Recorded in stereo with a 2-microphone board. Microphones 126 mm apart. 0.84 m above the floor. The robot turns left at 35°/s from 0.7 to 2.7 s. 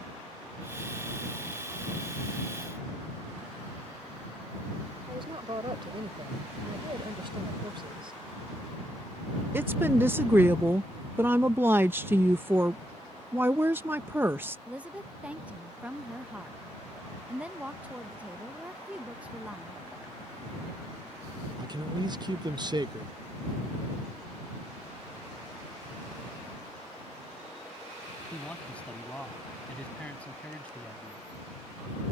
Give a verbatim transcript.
It's not brought up to anything. I would understand horses. It's been disagreeable, but I'm obliged to you for... Why, where's my purse? Elizabeth thanked him from her heart, and then walked toward the table where a few books were lying. I can at least keep them sacred. He wanted to study law, and his parents encouraged the idea.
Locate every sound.
5.1 s a woman speaking: 40° right (ahead or behind)
9.5 s a woman speaking: 20° right (ahead or behind)
14.7 s a woman speaking: 10° right (ahead or behind)
21.6 s a man speaking: 35° right (ahead or behind)
28.3 s a man speaking: 10° left (ahead or behind)